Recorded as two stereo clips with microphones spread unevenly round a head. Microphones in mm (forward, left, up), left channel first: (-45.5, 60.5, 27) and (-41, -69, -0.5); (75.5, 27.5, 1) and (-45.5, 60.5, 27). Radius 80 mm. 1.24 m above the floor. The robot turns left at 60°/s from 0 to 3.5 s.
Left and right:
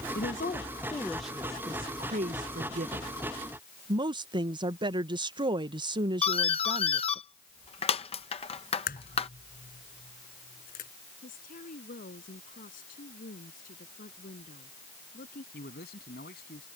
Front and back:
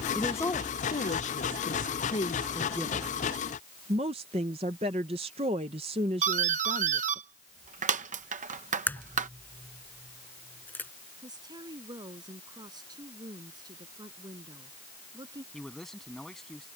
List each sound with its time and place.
0.1 s a woman speaking: 65° left; by 7.2 s 135° right
6.2 s a doorbell: 140° left
8.9 s a crack: 65° left
11.2 s a woman speaking: 110° left
15.5 s a man speaking: 75° left